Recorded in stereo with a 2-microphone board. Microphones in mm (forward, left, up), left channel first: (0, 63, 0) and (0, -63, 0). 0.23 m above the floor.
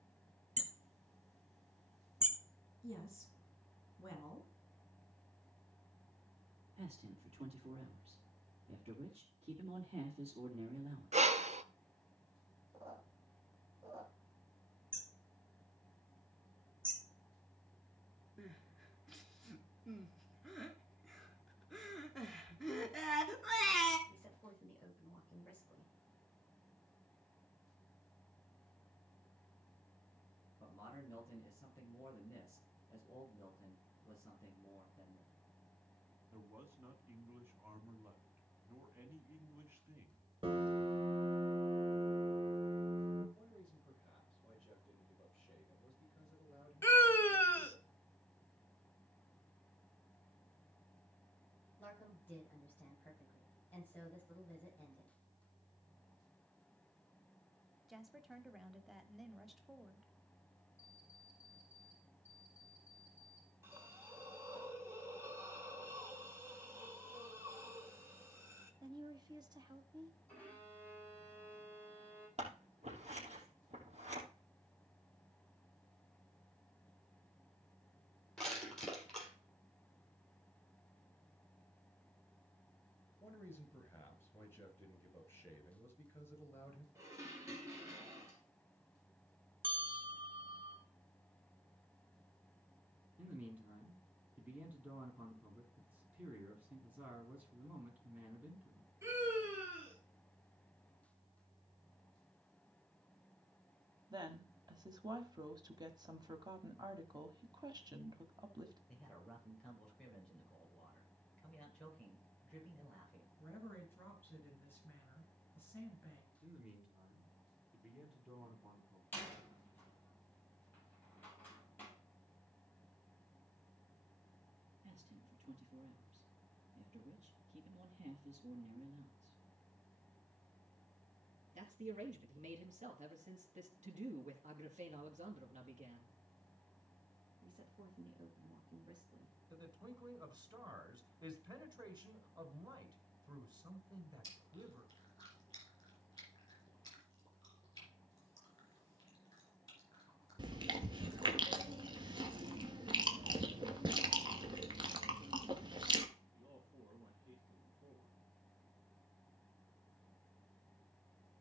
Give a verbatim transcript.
Yes. Well? Fast him for twenty-four hours, after which keep him on half his ordinary allowance. He set forth in the open, walking briskly. But modern Milton is something more than this, as old Milton was something more than Milton. There was not English armor left, nor any English thing. One reason, perhaps, why Jeff didn't give up shaving was because it allowed him to... Larkham did understand perfectly, and so this little visit ended. Jasper turned around at that and then rushed forward. Then you refuse to help me? One reason, perhaps, why Jeff didn't give up shaving was because it allowed him... In the meantime, it began to dawn upon the public that the superior of Saint Lazare was for the moment a man of influence. Then, as his wife rose to get some forgotten article, he questioned with uplifted... They had a rough and tumble scrimmage in the cold water, coming out choking, dripping and laughing. Wherever it drops it in this manner, the sandbank... In the meantime, it began to dawn upon the public. Fast him for twenty-four hours, after which keep him on half his ordinary allowance. That's the arrangement he made himself ever since this to-do with Agrafena Alexandrovna began. He set forth in the open, walking briskly. In the twinkling of stars is penetration of light through something that quivers. We all four went hastily forward.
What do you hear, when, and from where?
0.6 s hammering: 65° right (ahead or behind), 1.3 m
2.8 s a woman speaking: 25° left (ahead or behind), 3.5 m
6.8 s a man speaking: 60° right (ahead or behind), 2.5 m
11.1 s breathing: 65° right (ahead or behind), 0.7 m
12.7 s a squeak: 20° right (ahead or behind), 3.5 m
14.9 s hammering: 15° right (ahead or behind), 3.5 m
18.4 s crying: centre (ahead or behind), 1.7 m
24.1 s a woman speaking: 10° left (ahead or behind), 5.5 m
30.6 s a man speaking: 25° left (ahead or behind), 7.5 m
36.3 s a man speaking: 20° right (ahead or behind), 2 m
40.4 s a piano: 45° right (ahead or behind), 1.7 m
43.4 s a man speaking: 5° left (ahead or behind), 7.5 m
46.8 s a scream: 15° left (ahead or behind), 1.5 m
51.8 s a woman speaking: 15° left (ahead or behind), 8 m
57.9 s a woman speaking: centre (ahead or behind), 1.0 m
60.8 s an alarm clock: 20° right (ahead or behind), 5.5 m
63.6 s a hiss: 20° right (ahead or behind), 1.8 m
68.8 s a woman speaking: 35° right (ahead or behind), 1.4 m
70.3 s a violin: 10° left (ahead or behind), 8 m
72.4 s scissors: 60° right (ahead or behind), 4 m
78.4 s crushing: 5° left (ahead or behind), 5 m
83.2 s a man speaking: 20° left (ahead or behind), 3.5 m
87.0 s dishes clattering: 25° right (ahead or behind), 3 m
89.6 s a bell: 40° right (ahead or behind), 2 m
93.2 s a man speaking: 15° right (ahead or behind), 6.5 m
99.0 s a scream: 20° right (ahead or behind), 5.5 m
104.1 s a woman speaking: 30° right (ahead or behind), 1.6 m
108.9 s a man speaking: 5° left (ahead or behind), 5.5 m
113.4 s a man speaking: 15° left (ahead or behind), 3.5 m
116.4 s a man speaking: 5° right (ahead or behind), 5 m
119.1 s a door slam: 15° left (ahead or behind), 5.5 m
124.8 s a man speaking: 65° right (ahead or behind), 4 m
131.6 s a man speaking: 70° right (ahead or behind), 3 m
137.4 s a woman speaking: 35° right (ahead or behind), 4 m
139.5 s a man speaking: 35° right (ahead or behind), 2.5 m
144.2 s chewing: 30° left (ahead or behind), 4 m
150.4 s chewing: 40° right (ahead or behind), 1.2 m
156.3 s a man speaking: 25° right (ahead or behind), 4.5 m